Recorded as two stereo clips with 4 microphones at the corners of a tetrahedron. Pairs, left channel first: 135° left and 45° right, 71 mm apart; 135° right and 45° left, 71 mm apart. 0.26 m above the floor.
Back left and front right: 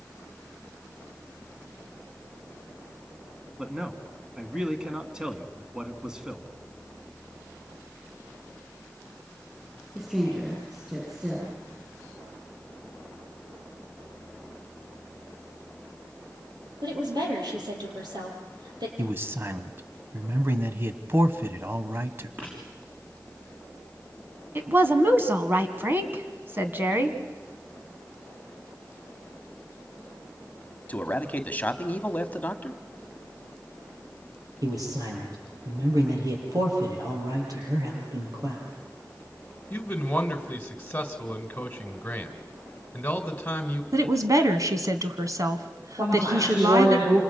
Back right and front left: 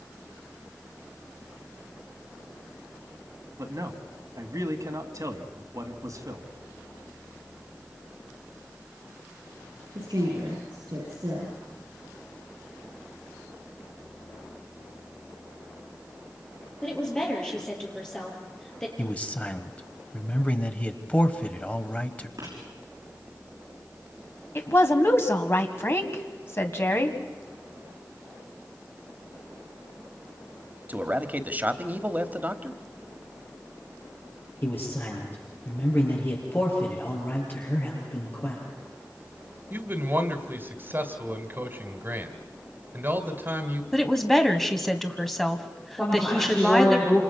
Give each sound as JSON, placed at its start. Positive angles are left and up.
{"t": 3.6, "sound": "a man speaking", "azimuth_deg": 35, "distance_m": 1.8}
{"t": 9.9, "sound": "a woman speaking", "azimuth_deg": 35, "distance_m": 8.0}
{"t": 16.8, "sound": "a woman speaking", "azimuth_deg": -55, "distance_m": 6.0}
{"t": 19.0, "sound": "a man speaking", "azimuth_deg": -75, "distance_m": 1.1}
{"t": 22.4, "sound": "writing", "azimuth_deg": 15, "distance_m": 6.5}
{"t": 24.6, "sound": "a woman speaking", "azimuth_deg": -90, "distance_m": 1.8}
{"t": 30.9, "sound": "a man speaking", "azimuth_deg": 90, "distance_m": 1.1}
{"t": 34.6, "sound": "a man speaking", "azimuth_deg": -75, "distance_m": 6.0}
{"t": 39.7, "sound": "a man speaking", "azimuth_deg": 75, "distance_m": 1.8}
{"t": 43.9, "sound": "a woman speaking", "azimuth_deg": -50, "distance_m": 1.6}
{"t": 46.0, "sound": "a woman speaking", "azimuth_deg": -55, "distance_m": 9.5}